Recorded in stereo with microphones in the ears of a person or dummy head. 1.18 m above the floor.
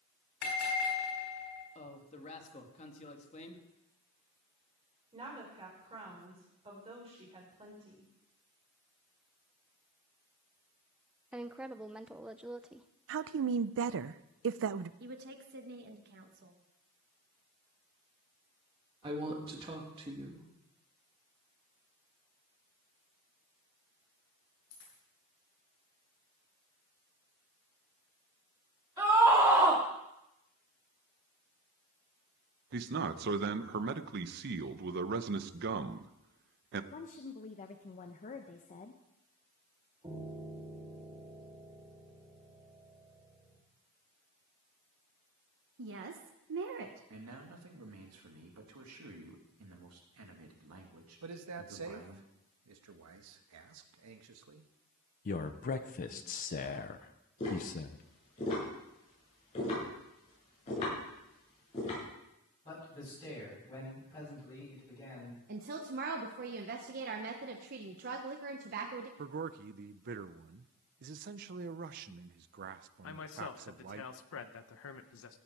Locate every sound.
0.4 s a bell: 70° left (ahead or behind), 4 m
1.8 s a man speaking: 30° left (ahead or behind), 1.9 m
5.1 s a woman speaking: 25° right (ahead or behind), 4.5 m
11.3 s a woman speaking: 5° right (ahead or behind), 0.6 m
13.1 s a woman speaking: 65° right (ahead or behind), 0.6 m
15.0 s a woman speaking: 50° right (ahead or behind), 1.6 m
19.0 s a woman speaking: 25° right (ahead or behind), 2.0 m
24.7 s a dropped coin: 65° left (ahead or behind), 7.5 m
29.0 s a scream: 10° right (ahead or behind), 2 m
32.7 s a man speaking: 50° right (ahead or behind), 0.8 m
36.9 s a woman speaking: 35° left (ahead or behind), 0.8 m
40.0 s a piano: 20° right (ahead or behind), 1.8 m
45.8 s a woman speaking: 65° right (ahead or behind), 1.0 m
47.1 s a man speaking: 75° right (ahead or behind), 2 m
51.2 s a man speaking: 85° right, 1.1 m
55.2 s a man speaking: 40° left (ahead or behind), 0.8 m
57.4 s tapping: 30° left (ahead or behind), 7 m
62.6 s a man speaking: 20° left (ahead or behind), 8 m
65.5 s a woman speaking: 45° right (ahead or behind), 1.1 m
69.2 s a man speaking: 45° right (ahead or behind), 0.6 m
73.0 s a man speaking: 65° left (ahead or behind), 1.1 m